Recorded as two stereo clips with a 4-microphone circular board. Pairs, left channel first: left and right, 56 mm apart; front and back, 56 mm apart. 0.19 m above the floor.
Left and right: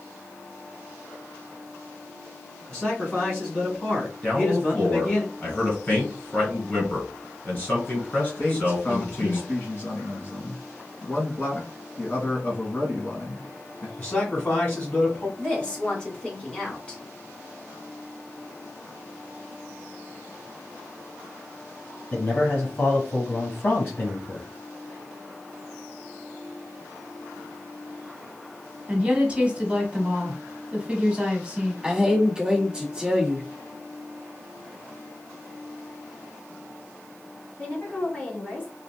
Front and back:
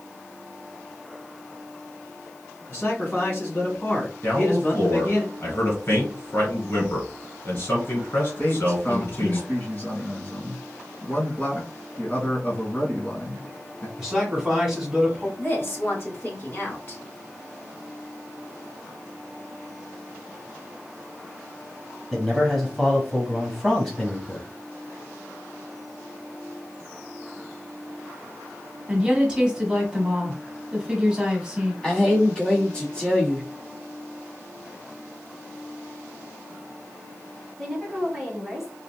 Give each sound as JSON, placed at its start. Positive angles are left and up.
{"t": 2.7, "sound": "a man speaking", "azimuth_deg": 20, "distance_m": 1.9}
{"t": 4.2, "sound": "a man speaking", "azimuth_deg": 35, "distance_m": 2.0}
{"t": 8.4, "sound": "a man speaking", "azimuth_deg": 40, "distance_m": 1.9}
{"t": 14.0, "sound": "a man speaking", "azimuth_deg": 100, "distance_m": 1.3}
{"t": 15.4, "sound": "a woman speaking", "azimuth_deg": 20, "distance_m": 1.4}
{"t": 22.1, "sound": "a man speaking", "azimuth_deg": 75, "distance_m": 1.1}
{"t": 28.9, "sound": "a woman speaking", "azimuth_deg": -125, "distance_m": 1.1}
{"t": 31.8, "sound": "a man speaking", "azimuth_deg": -50, "distance_m": 1.2}
{"t": 37.6, "sound": "a woman speaking", "azimuth_deg": 85, "distance_m": 1.5}